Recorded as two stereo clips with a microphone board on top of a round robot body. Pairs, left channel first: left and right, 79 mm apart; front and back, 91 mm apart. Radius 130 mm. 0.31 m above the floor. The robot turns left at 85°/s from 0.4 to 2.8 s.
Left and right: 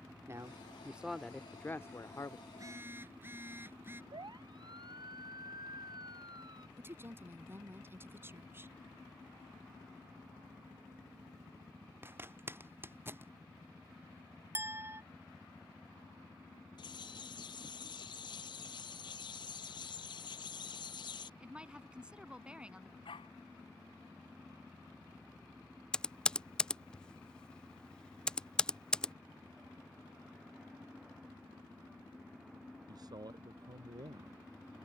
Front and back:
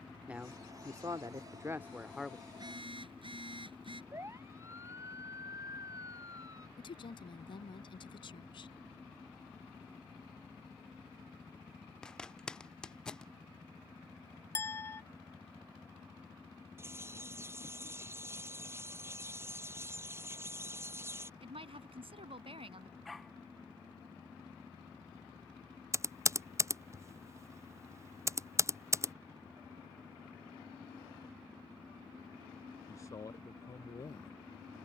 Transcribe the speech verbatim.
Now, you saw that if the dress were a Harley... The two gentlemen then went into the church. It might have a considerable bearing on the... Saw it become warm.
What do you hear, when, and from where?
0.3 s a man speaking: 115° right; by 2.4 s 80° left
2.5 s a phone buzzing: 125° right; by 4.0 s 155° right
4.1 s a siren: 120° right; by 6.7 s 130° right
6.8 s a woman speaking: 30° right
12.0 s a zipper: 75° right
14.6 s a clink: 50° right
16.8 s a bird: 115° left
21.4 s a woman speaking: 170° right
23.1 s a dog barking: 90° left
25.9 s typing on a keyboard: 160° left
32.9 s a man speaking: 55° right